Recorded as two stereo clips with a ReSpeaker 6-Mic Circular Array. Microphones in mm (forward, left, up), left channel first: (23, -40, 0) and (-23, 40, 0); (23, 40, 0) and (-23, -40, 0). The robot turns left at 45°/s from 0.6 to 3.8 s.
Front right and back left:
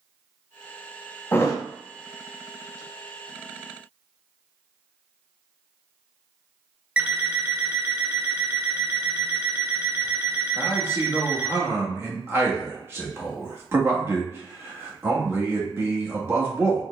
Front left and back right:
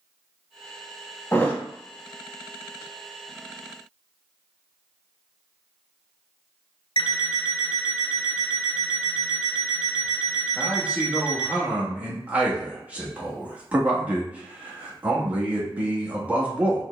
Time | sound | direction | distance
1.3 | a thud | straight ahead | 0.9 m
7.0 | an alarm clock | 45° left | 0.9 m
10.6 | a man speaking | 175° left | 1.3 m